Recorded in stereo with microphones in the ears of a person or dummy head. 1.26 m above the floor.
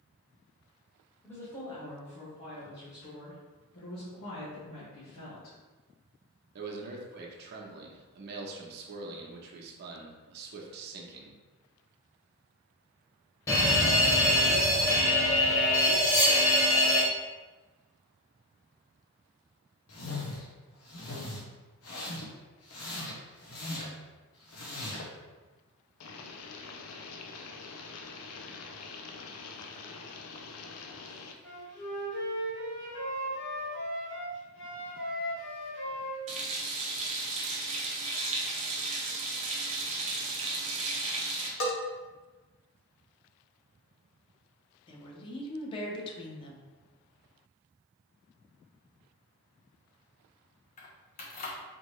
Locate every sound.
1.2 s a woman speaking: 10° left (ahead or behind), 1.4 m; by 5.5 s 70° left (ahead or behind), 2.5 m
6.5 s a man speaking: 55° right (ahead or behind), 0.9 m
13.5 s an alarm: 15° left (ahead or behind), 1.3 m
16.0 s cutlery clinking: 55° left (ahead or behind), 1.2 m
19.9 s a whoosh: 70° left (ahead or behind), 0.9 m
26.0 s boiling: 80° left, 0.5 m
31.4 s a flute: 60° left (ahead or behind), 1.5 m
36.3 s a running tap: 35° right (ahead or behind), 0.8 m
41.6 s a bell: 60° left (ahead or behind), 1.1 m
44.9 s a woman speaking: 25° left (ahead or behind), 0.9 m
50.8 s keys jangling: 45° left (ahead or behind), 0.7 m